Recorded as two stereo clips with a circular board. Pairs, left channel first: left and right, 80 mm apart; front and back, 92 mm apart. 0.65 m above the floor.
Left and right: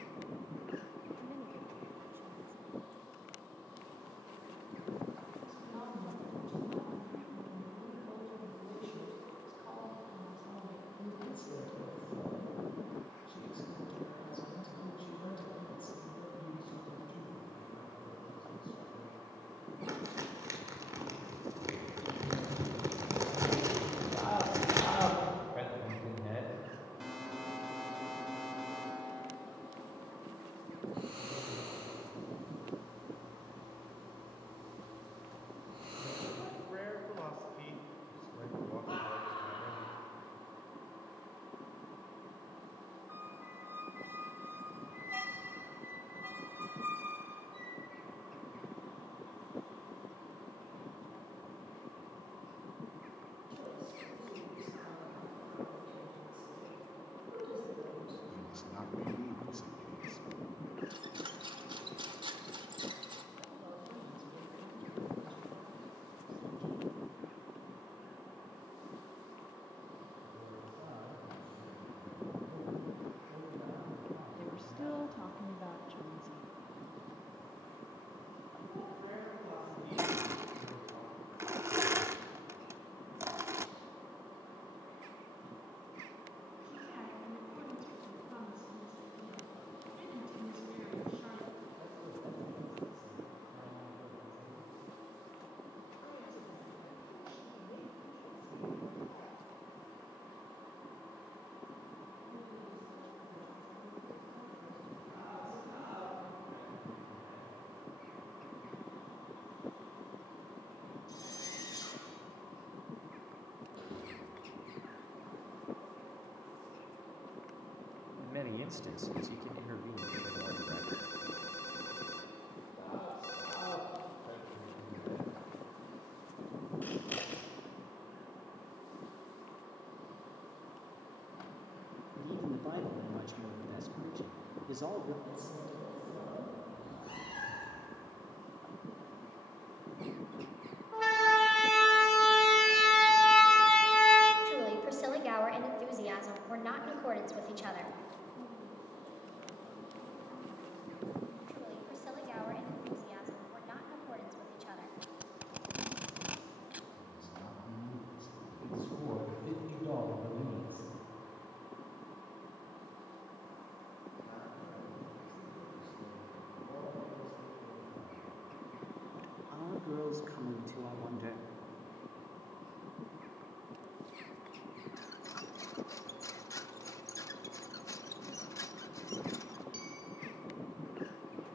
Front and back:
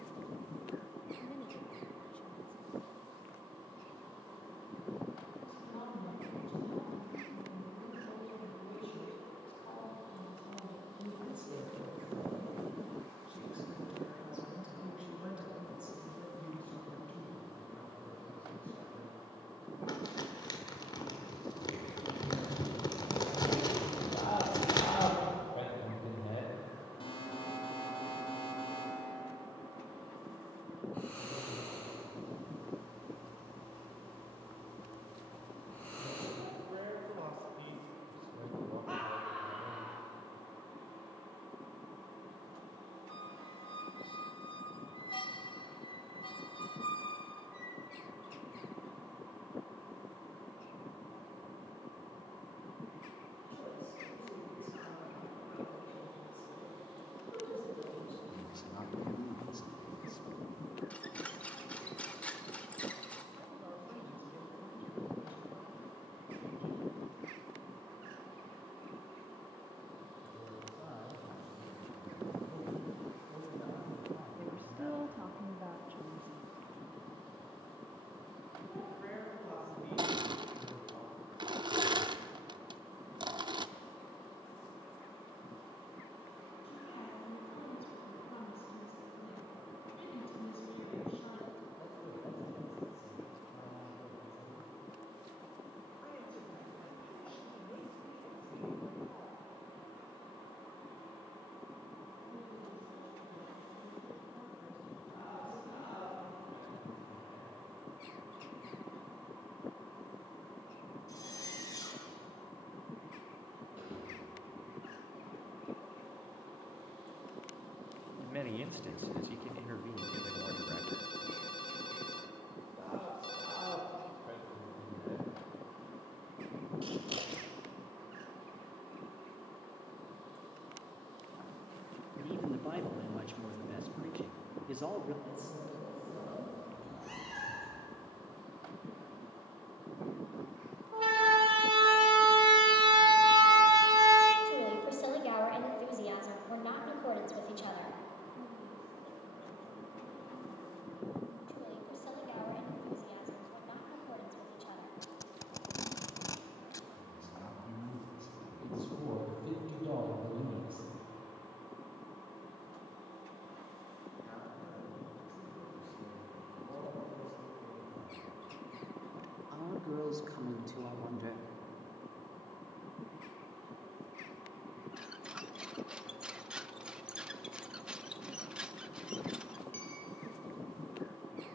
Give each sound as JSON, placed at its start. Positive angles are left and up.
{"t": 1.2, "sound": "a woman speaking", "azimuth_deg": -60, "distance_m": 0.8}
{"t": 5.4, "sound": "a woman speaking", "azimuth_deg": -20, "distance_m": 5.0}
{"t": 11.2, "sound": "a woman speaking", "azimuth_deg": 100, "distance_m": 7.5}
{"t": 16.4, "sound": "a man speaking", "azimuth_deg": 75, "distance_m": 5.5}
{"t": 19.9, "sound": "crumpling", "azimuth_deg": -40, "distance_m": 1.9}
{"t": 24.1, "sound": "a man speaking", "azimuth_deg": -5, "distance_m": 3.5}
{"t": 27.0, "sound": "an alarm", "azimuth_deg": -5, "distance_m": 3.5}
{"t": 30.9, "sound": "snoring", "azimuth_deg": -75, "distance_m": 7.5}
{"t": 36.4, "sound": "a man speaking", "azimuth_deg": 170, "distance_m": 2.5}
{"t": 38.9, "sound": "a scream", "azimuth_deg": 100, "distance_m": 5.5}
{"t": 43.1, "sound": "a squeak", "azimuth_deg": -25, "distance_m": 0.8}
{"t": 47.5, "sound": "a flute", "azimuth_deg": -105, "distance_m": 9.0}
{"t": 53.5, "sound": "a woman speaking", "azimuth_deg": -70, "distance_m": 9.0}
{"t": 58.3, "sound": "a man speaking", "azimuth_deg": 10, "distance_m": 1.8}
{"t": 60.9, "sound": "a squeak", "azimuth_deg": -75, "distance_m": 1.3}
{"t": 63.4, "sound": "a woman speaking", "azimuth_deg": -110, "distance_m": 4.0}
{"t": 70.2, "sound": "a man speaking", "azimuth_deg": -95, "distance_m": 3.0}
{"t": 74.4, "sound": "a woman speaking", "azimuth_deg": 155, "distance_m": 1.0}
{"t": 78.7, "sound": "a man speaking", "azimuth_deg": -75, "distance_m": 8.5}
{"t": 80.0, "sound": "crushing", "azimuth_deg": -145, "distance_m": 0.6}
{"t": 86.6, "sound": "a woman speaking", "azimuth_deg": -20, "distance_m": 5.5}
{"t": 91.8, "sound": "a man speaking", "azimuth_deg": -60, "distance_m": 3.5}
{"t": 96.0, "sound": "a woman speaking", "azimuth_deg": 75, "distance_m": 2.5}
{"t": 102.3, "sound": "a woman speaking", "azimuth_deg": -105, "distance_m": 6.0}
{"t": 105.1, "sound": "a man speaking", "azimuth_deg": -40, "distance_m": 9.0}
{"t": 111.1, "sound": "a zipper", "azimuth_deg": 50, "distance_m": 2.5}
{"t": 113.8, "sound": "a thud", "azimuth_deg": -105, "distance_m": 6.5}
{"t": 118.2, "sound": "a man speaking", "azimuth_deg": -115, "distance_m": 1.0}
{"t": 120.0, "sound": "a ringtone", "azimuth_deg": 30, "distance_m": 1.1}
{"t": 122.8, "sound": "a man speaking", "azimuth_deg": 105, "distance_m": 2.5}
{"t": 126.8, "sound": "scissors", "azimuth_deg": 160, "distance_m": 2.0}
{"t": 132.2, "sound": "a man speaking", "azimuth_deg": -105, "distance_m": 1.9}
{"t": 135.2, "sound": "a woman speaking", "azimuth_deg": -105, "distance_m": 8.5}
{"t": 136.8, "sound": "a cat meowing", "azimuth_deg": 90, "distance_m": 3.0}
{"t": 140.9, "sound": "a siren", "azimuth_deg": -175, "distance_m": 3.5}
{"t": 144.4, "sound": "a woman speaking", "azimuth_deg": 0, "distance_m": 3.0}
{"t": 148.3, "sound": "a woman speaking", "azimuth_deg": 155, "distance_m": 9.5}
{"t": 151.5, "sound": "a woman speaking", "azimuth_deg": -10, "distance_m": 3.5}
{"t": 155.0, "sound": "tape being pulled", "azimuth_deg": -25, "distance_m": 0.6}
{"t": 157.0, "sound": "a man speaking", "azimuth_deg": 80, "distance_m": 5.0}
{"t": 158.6, "sound": "a man speaking", "azimuth_deg": -155, "distance_m": 5.5}
{"t": 164.2, "sound": "a man speaking", "azimuth_deg": 75, "distance_m": 6.5}
{"t": 169.1, "sound": "a woman speaking", "azimuth_deg": -140, "distance_m": 1.6}
{"t": 175.0, "sound": "a squeak", "azimuth_deg": 105, "distance_m": 0.5}
{"t": 179.7, "sound": "a clink", "azimuth_deg": -70, "distance_m": 4.0}